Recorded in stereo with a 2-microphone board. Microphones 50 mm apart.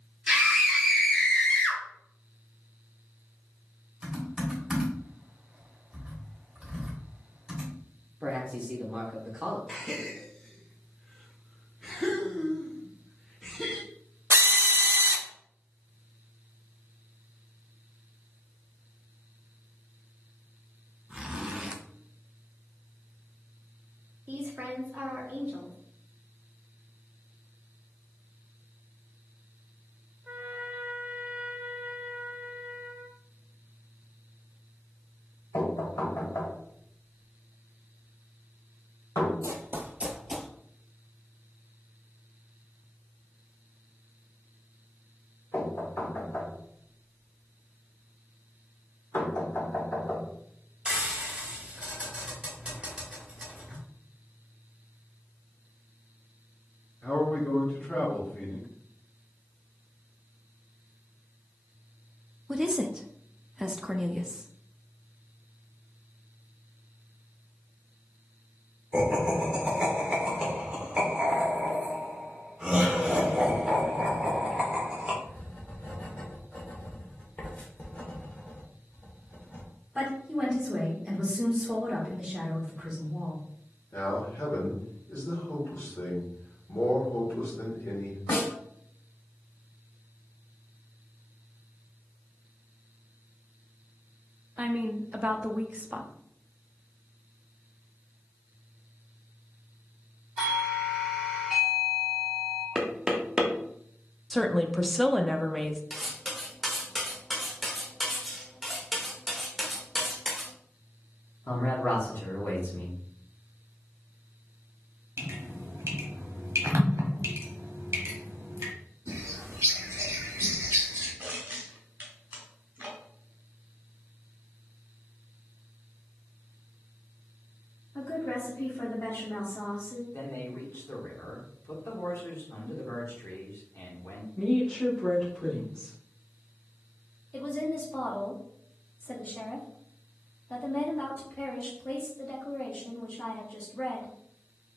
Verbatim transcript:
Perhaps you see the mark of the collar. These friends are our angels. How are we going to travel, Phoenix? What is it? Asked Cornelius. But he went his way and was soon swallowed up in the shadow of the prison wall. Now heaven is the hopeless thing, more hopeless than any. I mean, about the weak spot. Certainly Priscilla never made. Comrade Rossiter awaits me. Recipe for the bechamel sauce. Then they reached the river, put the horses under the birch trees, and went nature bread puddings. It was in this bottle, said the sheriff, that the men about to perish placed the declaration which I have just read.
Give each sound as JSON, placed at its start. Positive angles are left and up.
{"t": 0.3, "sound": "a scream", "side_deg": -20, "distance_m": 1.3}
{"t": 4.0, "sound": "typing on a keyboard", "side_deg": -15, "distance_m": 2.0}
{"t": 8.2, "sound": "a man speaking", "side_deg": -25, "distance_m": 1.6}
{"t": 9.7, "sound": "a gasp", "side_deg": 5, "distance_m": 1.4}
{"t": 14.3, "sound": "a drill", "side_deg": -55, "distance_m": 0.5}
{"t": 21.1, "sound": "a zipper", "side_deg": -20, "distance_m": 0.6}
{"t": 24.3, "sound": "a woman speaking", "side_deg": -40, "distance_m": 1.3}
{"t": 30.3, "sound": "a trumpet", "side_deg": -30, "distance_m": 0.5}
{"t": 35.5, "sound": "knocking", "side_deg": 80, "distance_m": 2.0}
{"t": 39.4, "sound": "running footsteps", "side_deg": -60, "distance_m": 1.1}
{"t": 45.5, "sound": "knocking", "side_deg": 50, "distance_m": 2.0}
{"t": 50.9, "sound": "frying", "side_deg": -20, "distance_m": 2.5}
{"t": 57.0, "sound": "a man speaking", "side_deg": 30, "distance_m": 1.2}
{"t": 62.5, "sound": "a woman speaking", "side_deg": -15, "distance_m": 0.5}
{"t": 68.9, "sound": "laughter", "side_deg": -25, "distance_m": 1.8}
{"t": 75.2, "sound": "writing", "side_deg": 35, "distance_m": 1.5}
{"t": 80.0, "sound": "a woman speaking", "side_deg": -20, "distance_m": 2.0}
{"t": 83.9, "sound": "a man speaking", "side_deg": 50, "distance_m": 2.0}
{"t": 88.3, "sound": "a snare drum", "side_deg": 45, "distance_m": 2.5}
{"t": 94.6, "sound": "a woman speaking", "side_deg": -30, "distance_m": 0.6}
{"t": 100.4, "sound": "a doorbell", "side_deg": -10, "distance_m": 1.9}
{"t": 102.8, "sound": "knocking", "side_deg": -15, "distance_m": 0.8}
{"t": 104.3, "sound": "a woman speaking", "side_deg": 0, "distance_m": 0.5}
{"t": 105.9, "sound": "cutlery clinking", "side_deg": 0, "distance_m": 1.2}
{"t": 111.5, "sound": "a man speaking", "side_deg": 40, "distance_m": 1.6}
{"t": 115.2, "sound": "dripping", "side_deg": -75, "distance_m": 1.1}
{"t": 119.1, "sound": "a bird", "side_deg": -80, "distance_m": 2.0}
{"t": 121.2, "sound": "crushing", "side_deg": -40, "distance_m": 1.7}
{"t": 128.0, "sound": "a woman speaking", "side_deg": 55, "distance_m": 1.3}
{"t": 130.1, "sound": "a man speaking", "side_deg": 60, "distance_m": 1.6}
{"t": 134.4, "sound": "a woman speaking", "side_deg": 15, "distance_m": 1.9}
{"t": 137.3, "sound": "a woman speaking", "side_deg": 35, "distance_m": 1.1}